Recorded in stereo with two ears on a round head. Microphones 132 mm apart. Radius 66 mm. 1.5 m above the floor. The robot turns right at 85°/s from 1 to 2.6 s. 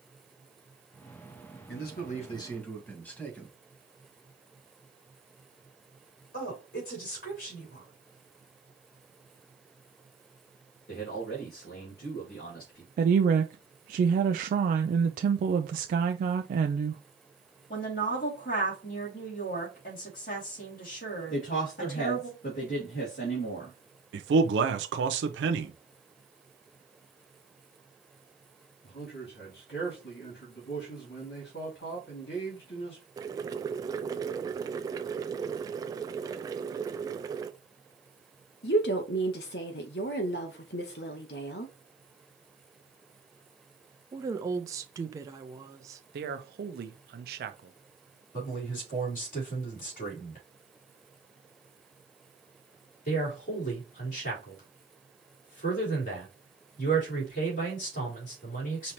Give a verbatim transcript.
In this belief, they seem to have been mistaken. Oh, it's a description you want. They had already slain two of the honest people. At Erech, she had a shrine in the temple of the sky god Anu. When the novel craft neared New York and success seemed assured, they tossed their terrible... heads, but they didn't hiss anymore. A full glass costs a penny. The hunters had scarcely entered the bushes when they saw Top engaged in a... You don't mean to say that you're in love with Miss Lilydale? What an old stupid I was. They are wholly unshackled. Suddenly his form stiffened and straightened. They are wholly unshackled. Further than that, you are to repay by installments the money expended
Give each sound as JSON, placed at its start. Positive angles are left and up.
{"t": 1.7, "sound": "a man speaking", "azimuth_deg": 90, "distance_m": 1.8}
{"t": 6.3, "sound": "a woman speaking", "side_deg": 65, "distance_m": 3.5}
{"t": 10.9, "sound": "a man speaking", "side_deg": 70, "distance_m": 2.5}
{"t": 13.0, "sound": "a woman speaking", "side_deg": -60, "distance_m": 0.5}
{"t": 17.7, "sound": "a woman speaking", "side_deg": 60, "distance_m": 2.5}
{"t": 21.3, "sound": "a woman speaking", "side_deg": 60, "distance_m": 2.0}
{"t": 24.1, "sound": "a man speaking", "side_deg": -80, "distance_m": 0.6}
{"t": 28.8, "sound": "a man speaking", "side_deg": 80, "distance_m": 2.0}
{"t": 33.2, "sound": "boiling", "side_deg": -25, "distance_m": 0.6}
{"t": 38.6, "sound": "a woman speaking", "side_deg": 75, "distance_m": 0.7}
{"t": 44.1, "sound": "a woman speaking", "side_deg": -20, "distance_m": 0.7}
{"t": 46.1, "sound": "a man speaking", "side_deg": -70, "distance_m": 0.9}
{"t": 48.3, "sound": "a man speaking", "side_deg": 55, "distance_m": 3.5}
{"t": 53.0, "sound": "a man speaking", "side_deg": 60, "distance_m": 3.5}